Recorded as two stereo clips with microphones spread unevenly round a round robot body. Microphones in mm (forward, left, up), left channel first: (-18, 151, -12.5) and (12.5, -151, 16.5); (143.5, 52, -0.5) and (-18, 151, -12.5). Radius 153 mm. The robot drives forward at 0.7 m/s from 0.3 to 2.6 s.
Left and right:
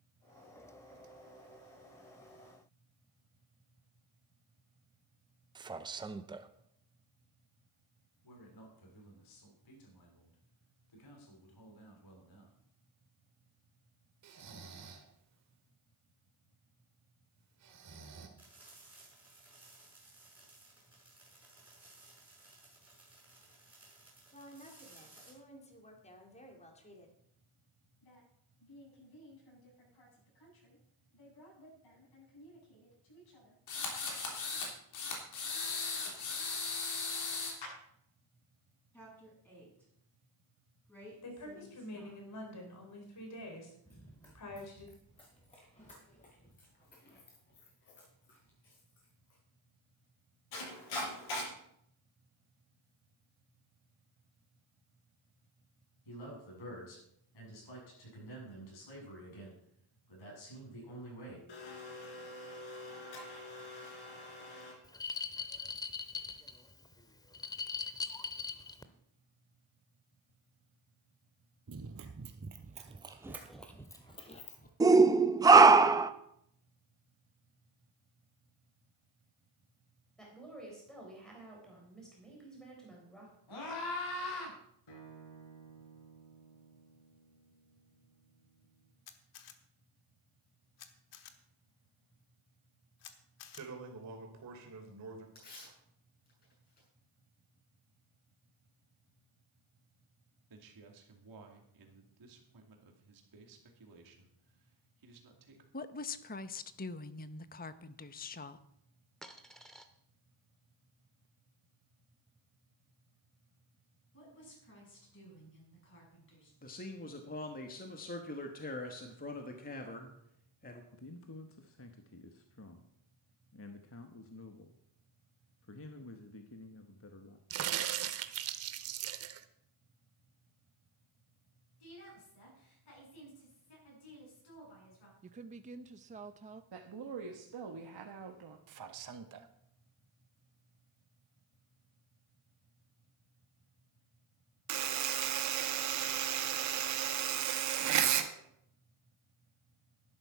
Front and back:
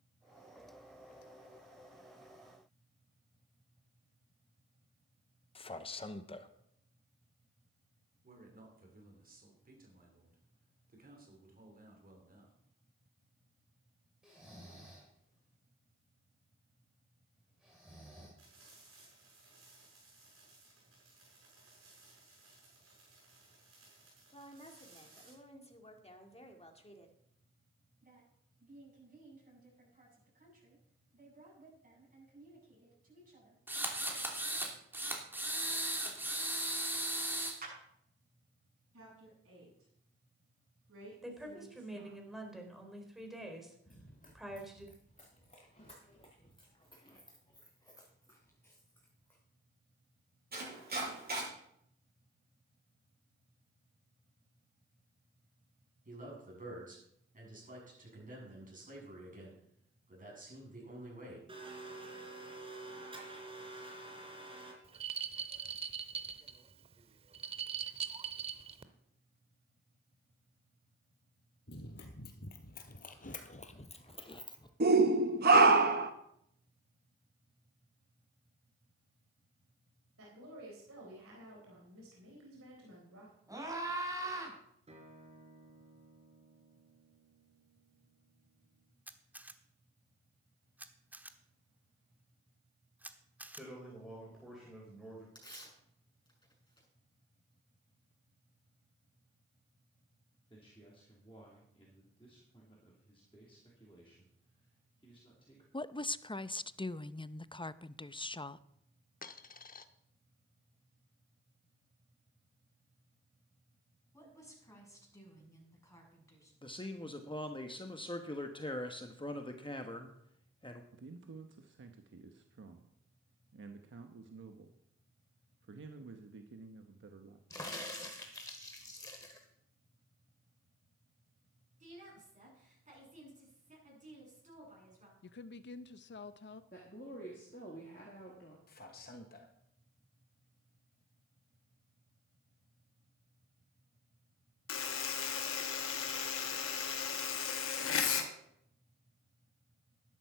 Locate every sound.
5.5 s a man speaking: 15° right, 0.7 m
8.2 s a man speaking: 110° left, 3 m
14.2 s snoring: 125° right, 2 m
18.4 s frying: 170° right, 6 m
24.3 s a woman speaking: 25° left, 2.5 m
28.0 s a woman speaking: 105° left, 9 m
33.7 s a drill: 70° left, 3 m
37.6 s a clap: 110° left, 8.5 m
38.9 s a woman speaking: straight behind, 7 m
41.2 s a woman speaking: 60° left, 4 m
43.9 s running footsteps: 10° left, 5 m; by 49.4 s 50° left, 5.5 m
50.5 s chopping: 110° left, 8.5 m
56.0 s a man speaking: 105° left, 7.5 m
61.5 s a blender: 85° left, 3.5 m
64.8 s a rattle: 170° left, 0.6 m
71.7 s running footsteps: 55° right, 1.7 m; by 74.7 s 30° left, 1.7 m
74.8 s a shout: 165° right, 0.7 m
80.2 s a woman speaking: 175° right, 3.5 m
83.5 s a scream: 75° left, 5.5 m
84.9 s a guitar: 90° left, 3 m
89.1 s a camera shutter: 65° left, 1.2 m
93.5 s a man speaking: 120° right, 3.5 m
95.3 s tearing paper: 35° left, 8 m
100.5 s a man speaking: 105° right, 2.5 m
105.7 s a woman speaking: 35° left, 0.7 m
109.2 s a dropped coin: 5° left, 0.9 m
114.1 s a woman speaking: 40° left, 6.5 m
116.6 s a man speaking: 35° left, 1.2 m
120.9 s a man speaking: 140° left, 0.9 m
127.5 s a crack: 100° right, 0.8 m
131.8 s a woman speaking: 100° left, 8 m
135.2 s a woman speaking: 15° right, 0.5 m
136.7 s a woman speaking: 95° right, 1.3 m
138.7 s a man speaking: 75° right, 1.2 m
144.7 s a buzzer: 45° right, 1.2 m